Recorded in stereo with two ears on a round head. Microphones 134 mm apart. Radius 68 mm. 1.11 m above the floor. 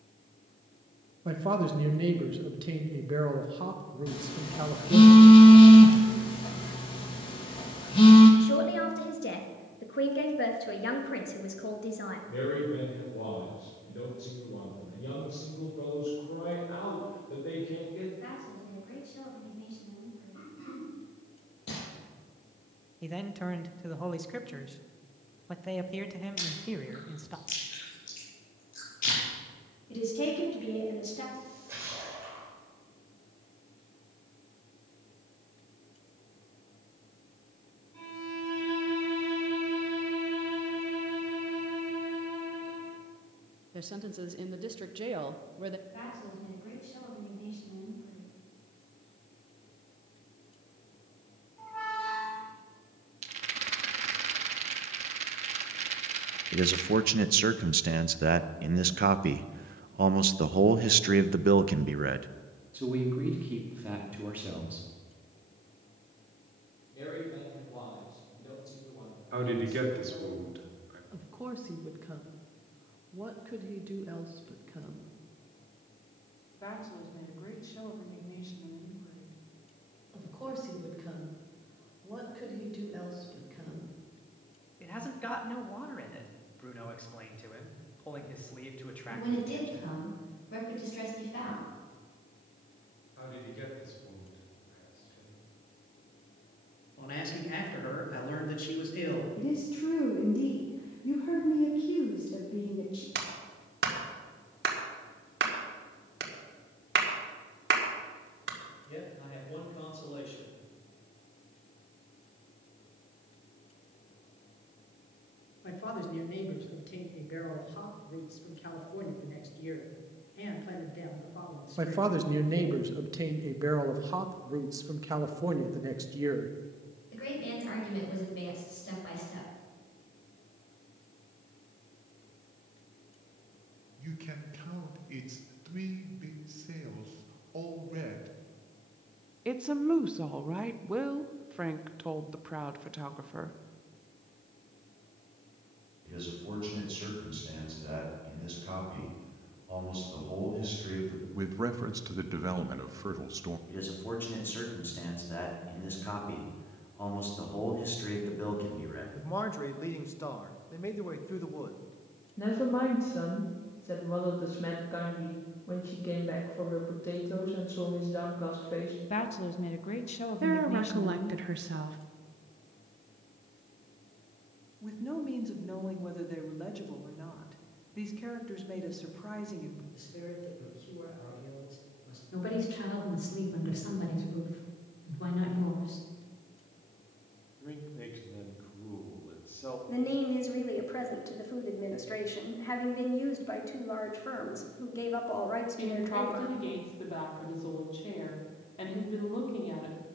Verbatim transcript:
My father's near neighbors obtained a barrel of hop roots in California. Shortly after his death, the Queen gave birth to a young prince who was called Desire. Married men have wives. You don't see too often. And young single fellows cry out that they can't get... Bax will play a great show of indignation and inquiry. He then turned to the Holy Scriptures, but they appeared to him inferior in style. It is taken to be an established... Their sentences in the district jail, where the... Bax will play a great show of indignation and inquiry. It is a fortunate circumstance that, in this copy, almost the whole history of the bill can be read. So we agree to keep the fact to ourselves. Married men have wives. You don't see too often. How did he get this wound? Of course he would come. What could he do else but come? Baxter's made a great show of indignation and inquiry. Of course he would come. What could he do else but come? It hasn't got no water in it, Bruno explained to him, pulling his sleeve to attract his attention. When it did come, where could distress be found? How did he get this wound? I asked him. On asking after her, I learned that she was ill. It is true, indeed. You heard me accused of being a cheat. Yet I have one consolation. My father's near neighbors obtained a barrel of hop roots from California the next year and planted them the following spring. My father's near neighbors obtained a barrel of hop roots from California the next year. The great man's argument was advanced step by step. You can count its three big sails, all red. It's a moose, all right, Will, Frank told the proud photographer. It is a fortunate circumstance that, in this copy, almost the whole history of the... With reference to the development of fertile storm... It is a fortunate circumstance that, in this copy, almost the whole history of the bill can be read. With Marjorie leading star, they made their way through the wood. Never mind, son, said Mother De Smet kindly, when she came back for her potatoes and saw his downcast face. Bachelor's made a great show of Farah recollected herself. With no means of knowing whether they were legible or not, these characters made a surprising impression. The spirit that will cure our ills must... Nobody's child must sleep under somebody's roof. And why not yours? Drink makes men cruel and self... The name is really a present to the Food Administration, having been used by two large firms who gave up all rights to their trademark. He had propped it against the back of his old chair and had been looking at it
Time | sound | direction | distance
1.2 | a woman speaking | 30° right (ahead or behind) | 1.2 m
4.1 | a phone buzzing | 30° left (ahead or behind) | 1.6 m
8.4 | a man speaking | 75° left (ahead or behind) | 1.8 m
12.3 | a man speaking | 85° left | 4 m
18.2 | a woman speaking | 75° left (ahead or behind) | 7 m
20.3 | throat clearing | 30° left (ahead or behind) | 7 m
21.7 | crumpling | 75° left (ahead or behind) | 5.5 m
23.0 | a man speaking | centre (ahead or behind) | 1.0 m
26.4 | chewing | 55° left (ahead or behind) | 5.5 m
29.9 | a woman speaking | 45° left (ahead or behind) | 3 m
31.3 | a splash | 15° right (ahead or behind) | 4 m
37.9 | a violin | 15° left (ahead or behind) | 7 m
43.7 | a woman speaking | 30° right (ahead or behind) | 0.7 m
45.9 | a woman speaking | 45° left (ahead or behind) | 7 m
51.6 | a squeak | 5° left (ahead or behind) | 2.5 m
53.2 | a rattle | 50° right (ahead or behind) | 1.0 m
56.5 | a man speaking | 55° right (ahead or behind) | 0.5 m
62.7 | a man speaking | 10° right (ahead or behind) | 1.8 m
66.9 | a man speaking | 25° left (ahead or behind) | 4 m
69.3 | a man speaking | 70° right (ahead or behind) | 2.5 m
71.1 | a woman speaking | 10° right (ahead or behind) | 1.1 m
76.5 | a woman speaking | 25° left (ahead or behind) | 2 m
80.1 | a woman speaking | 5° right (ahead or behind) | 4 m
84.8 | a man speaking | 10° left (ahead or behind) | 1.8 m
89.1 | a woman speaking | 75° left (ahead or behind) | 6.5 m
93.2 | a man speaking | 80° left | 6 m
97.0 | a man speaking | 60° left (ahead or behind) | 2.5 m
99.4 | a woman speaking | 35° left (ahead or behind) | 1.8 m
103.2 | a clap | 70° right (ahead or behind) | 1.9 m
108.9 | a man speaking | 40° left (ahead or behind) | 4.5 m
115.6 | a woman speaking | 75° left (ahead or behind) | 2.5 m
121.8 | a woman speaking | 25° right (ahead or behind) | 1.1 m
127.1 | a woman speaking | 85° left | 6 m
134.0 | a man speaking | 50° right (ahead or behind) | 1.2 m
139.4 | a woman speaking | 5° right (ahead or behind) | 0.6 m
146.1 | a man speaking | 35° right (ahead or behind) | 5 m
151.3 | a man speaking | 25° right (ahead or behind) | 0.8 m
153.7 | a man speaking | 15° left (ahead or behind) | 2.5 m
159.2 | a man speaking | 20° left (ahead or behind) | 1.1 m
162.4 | a woman speaking | 15° left (ahead or behind) | 1.7 m
169.0 | a woman speaking | 45° left (ahead or behind) | 0.9 m
170.4 | a woman speaking | 75° right (ahead or behind) | 0.7 m
174.8 | a woman speaking | centre (ahead or behind) | 1.6 m
179.9 | a man speaking | 65° left (ahead or behind) | 4 m
182.3 | a woman speaking | 75° left (ahead or behind) | 3.5 m
187.6 | a man speaking | 15° left (ahead or behind) | 2 m
189.9 | a woman speaking | 20° left (ahead or behind) | 2 m
195.8 | a woman speaking | 35° left (ahead or behind) | 2 m